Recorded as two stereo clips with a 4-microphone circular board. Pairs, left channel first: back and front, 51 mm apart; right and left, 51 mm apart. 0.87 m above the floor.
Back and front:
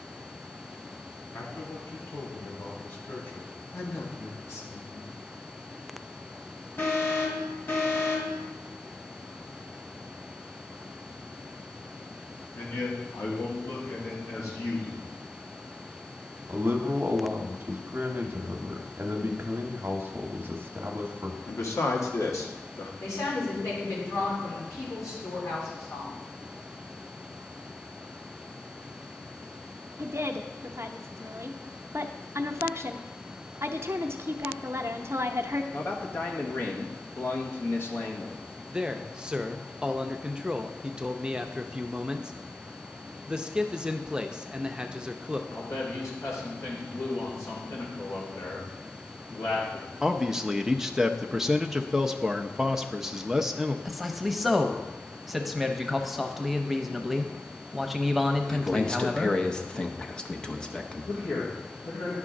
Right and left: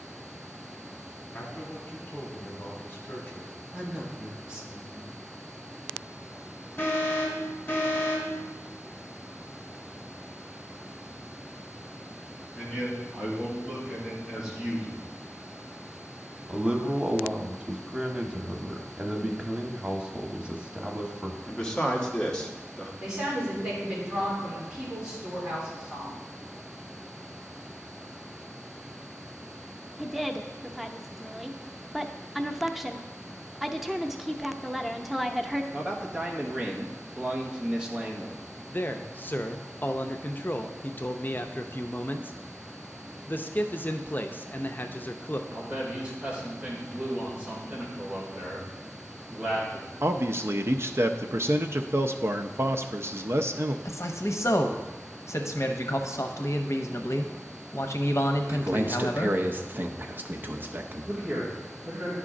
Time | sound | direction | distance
1.3 | a man speaking | 140° right | 3 m
3.7 | a man speaking | 160° left | 1.6 m
6.8 | an alarm | 140° right | 2.5 m
12.6 | a man speaking | 170° left | 2.0 m
16.5 | a man speaking | 30° left | 1.0 m
21.5 | a man speaking | 165° right | 1.4 m
23.0 | a woman speaking | 165° left | 3 m
30.0 | a woman speaking | 5° left | 0.7 m
35.7 | a man speaking | 160° left | 1.3 m
38.7 | a man speaking | 65° right | 0.6 m
45.5 | a man speaking | 160° left | 3 m
50.0 | a man speaking | 80° left | 0.6 m
53.9 | a man speaking | 85° right | 0.8 m
58.5 | a man speaking | 115° left | 0.7 m
61.1 | a man speaking | 155° left | 2 m